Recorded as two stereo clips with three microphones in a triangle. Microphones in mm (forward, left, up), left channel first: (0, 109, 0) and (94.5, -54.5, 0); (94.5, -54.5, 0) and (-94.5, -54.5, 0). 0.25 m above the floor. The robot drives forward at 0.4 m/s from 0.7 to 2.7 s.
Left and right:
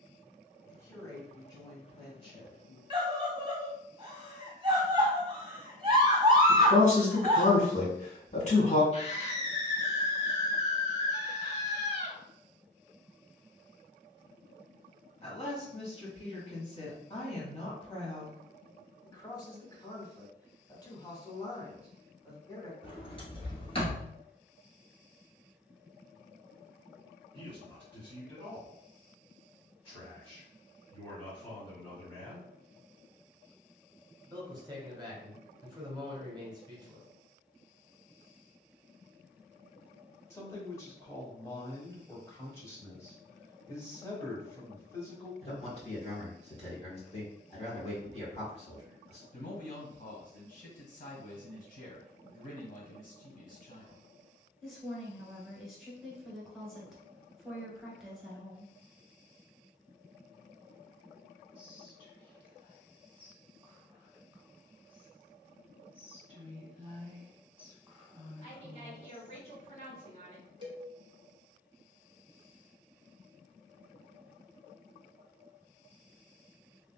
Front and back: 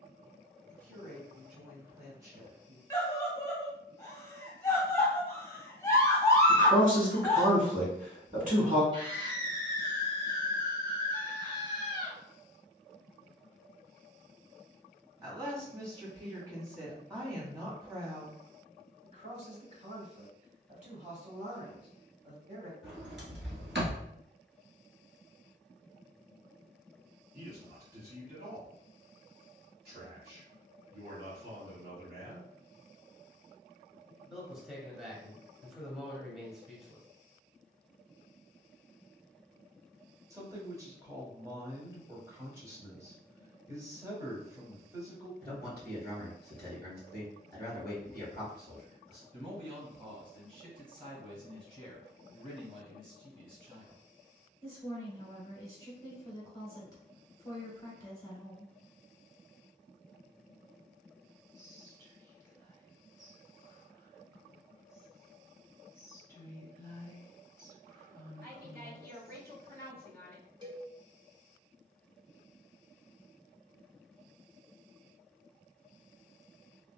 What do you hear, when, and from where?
0.7 s a woman speaking: 60° left, 1.2 m; by 2.8 s 140° left, 1.3 m
2.9 s a scream: 55° right, 1.1 m
6.5 s a man speaking: 155° left, 1.9 m
8.9 s a scream: 135° left, 1.3 m
15.2 s a woman speaking: 135° left, 1.8 m
19.0 s a man speaking: 175° left, 1.2 m
22.8 s a sliding door: straight behind, 1.0 m
27.3 s a man speaking: 170° left, 1.5 m
34.3 s a man speaking: 95° right, 1.1 m
40.3 s a man speaking: 155° left, 0.9 m
45.4 s a man speaking: 170° left, 1.9 m
49.3 s a man speaking: 135° left, 1.5 m
54.6 s a woman speaking: 20° left, 1.2 m
61.5 s whispering: 55° right, 1.1 m
68.4 s a woman speaking: 170° left, 1.9 m
70.6 s a cowbell: 115° right, 0.8 m